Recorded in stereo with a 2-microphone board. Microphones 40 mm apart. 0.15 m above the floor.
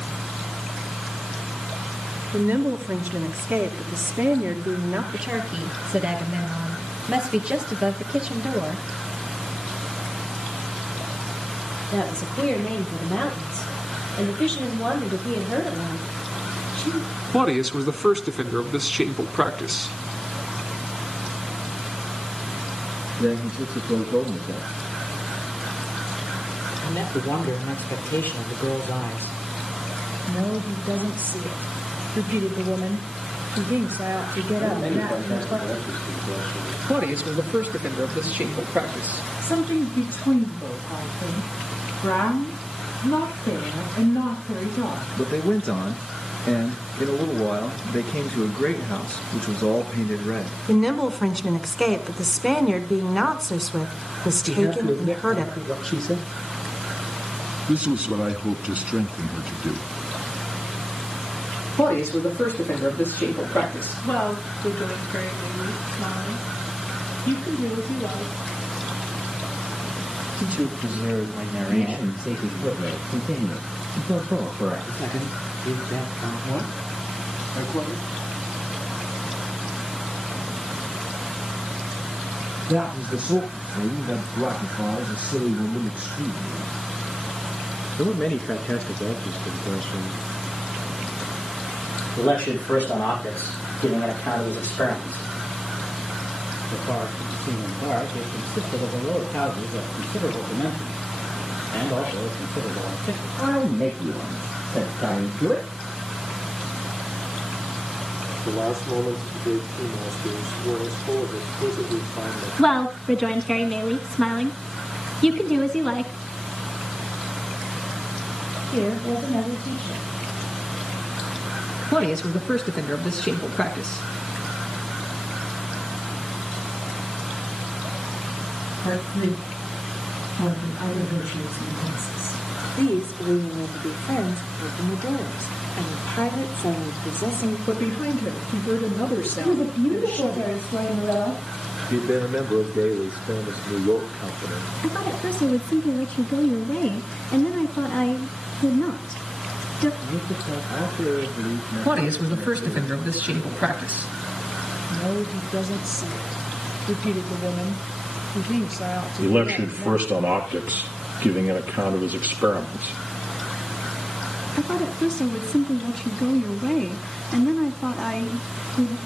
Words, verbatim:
The nimble Frenchman escaped, but the Spaniard, being not the turkey, said Agamemnon, must be just above the kitchen door. That was a queer name for the mountains, and the fisherman wondered if he had heard of one. Claudius was the first defender of this shameful practice. Then he took the gold golden with I met the wonder and expectation of the girl's eyes. No, he doesn't see it, repeated the woman. He thinks I ought to get up and nap in the toilet. Claudius was the first defender of this shameful practice. Something between both, I think. Brown, not fair, and not very dark. But they went on, and in a little while they came to a great house, which was all painted red. The nimble Frenchman escaped, but the Spaniard, being not so swift, was taken and hurt of it. What she said? This was what I hoped to strengthen her to do. Claudius was the first defender of this shameful practice. Well, we're going very well, smiling. You can do what you like. Since you preserve my narration, safely footnote, continue. Go forward for a second. Is that uh, what? Or Claudius? That was the sort of thing that gratifies a silly woman extremely. There were many fantastic actors for the classroom. He lectured first on optics, giving an account of his experiments. The park, Seaman Park, it consisted of a row of houses of considerable dimensions, and also of considerable antiquity. I'll make you one, said Tommy Hewitt. The last moments of the great tea masters were as full of exquisite refinement. Well, rejoined Harry Maylie, smiling, you can do as you like. Here was another teacher. Claudius was the first defender of this shameful practice. Part three. One of the other virtues and vices. These, believing them to be friends, opened the doors, and the pirate sounded possessing. But behind her, he heard another sound. It was a beautiful voice, Marilla. He'd been a member of Daly's famous New York company. I thought at first I would simply let you go your way, and then I thought I would not. Claudius was the first defender of this shameful practice. No, he doesn't see it, repeated the woman. He thinks I ought to. He lectured first on optics, giving an account of his experiments. I thought at first I would simply let you go your way, and then I thought I would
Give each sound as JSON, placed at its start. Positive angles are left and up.
{"t": 2.3, "sound": "a woman speaking", "side_deg": -50, "distance_m": 2.5}
{"t": 5.1, "sound": "a woman speaking", "side_deg": -25, "distance_m": 3.0}
{"t": 11.9, "sound": "a woman speaking", "side_deg": 25, "distance_m": 4.0}
{"t": 17.3, "sound": "a man speaking", "side_deg": -5, "distance_m": 1.0}
{"t": 23.2, "sound": "a man speaking", "side_deg": -20, "distance_m": 1.9}
{"t": 26.8, "sound": "a man speaking", "side_deg": 65, "distance_m": 3.5}
{"t": 30.3, "sound": "a woman speaking", "side_deg": -55, "distance_m": 2.5}
{"t": 34.6, "sound": "a man speaking", "side_deg": 30, "distance_m": 5.5}
{"t": 36.9, "sound": "a man speaking", "side_deg": -45, "distance_m": 2.5}
{"t": 39.4, "sound": "a woman speaking", "side_deg": 65, "distance_m": 6.5}
{"t": 45.2, "sound": "a man speaking", "side_deg": 30, "distance_m": 1.9}
{"t": 50.7, "sound": "a woman speaking", "side_deg": -5, "distance_m": 1.1}
{"t": 54.5, "sound": "a man speaking", "side_deg": 15, "distance_m": 3.5}
{"t": 57.7, "sound": "a man speaking", "side_deg": -30, "distance_m": 1.1}
{"t": 61.8, "sound": "a man speaking", "side_deg": 60, "distance_m": 7.5}
{"t": 64.0, "sound": "a woman speaking", "side_deg": 45, "distance_m": 6.0}
{"t": 70.4, "sound": "a man speaking", "side_deg": -30, "distance_m": 3.5}
{"t": 71.7, "sound": "a man speaking", "side_deg": -15, "distance_m": 4.5}
{"t": 74.9, "sound": "a man speaking", "side_deg": 60, "distance_m": 3.5}
{"t": 76.4, "sound": "a man speaking", "side_deg": 60, "distance_m": 3.5}
{"t": 82.7, "sound": "a man speaking", "side_deg": -10, "distance_m": 4.5}
{"t": 88.0, "sound": "a man speaking", "side_deg": 35, "distance_m": 1.3}
{"t": 92.2, "sound": "a man speaking", "side_deg": 50, "distance_m": 8.5}
{"t": 96.7, "sound": "a man speaking", "side_deg": 45, "distance_m": 3.0}
{"t": 103.4, "sound": "a man speaking", "side_deg": 10, "distance_m": 4.5}
{"t": 108.5, "sound": "a man speaking", "side_deg": 0, "distance_m": 9.5}
{"t": 112.6, "sound": "a woman speaking", "side_deg": 15, "distance_m": 1.1}
{"t": 118.7, "sound": "a woman speaking", "side_deg": 40, "distance_m": 3.5}
{"t": 121.9, "sound": "a man speaking", "side_deg": 25, "distance_m": 1.2}
{"t": 128.8, "sound": "a man speaking", "side_deg": 80, "distance_m": 8.5}
{"t": 132.8, "sound": "a woman speaking", "side_deg": 60, "distance_m": 2.0}
{"t": 137.7, "sound": "a woman speaking", "side_deg": 50, "distance_m": 3.0}
{"t": 139.4, "sound": "a woman speaking", "side_deg": 60, "distance_m": 2.5}
{"t": 141.9, "sound": "a man speaking", "side_deg": -35, "distance_m": 2.5}
{"t": 144.8, "sound": "a woman speaking", "side_deg": 40, "distance_m": 1.6}
{"t": 150.0, "sound": "a man speaking", "side_deg": -10, "distance_m": 4.5}
{"t": 151.8, "sound": "a man speaking", "side_deg": -40, "distance_m": 2.0}
{"t": 154.9, "sound": "a woman speaking", "side_deg": -10, "distance_m": 3.0}
{"t": 159.2, "sound": "a man speaking", "side_deg": -50, "distance_m": 2.5}
{"t": 164.6, "sound": "a woman speaking", "side_deg": 20, "distance_m": 1.3}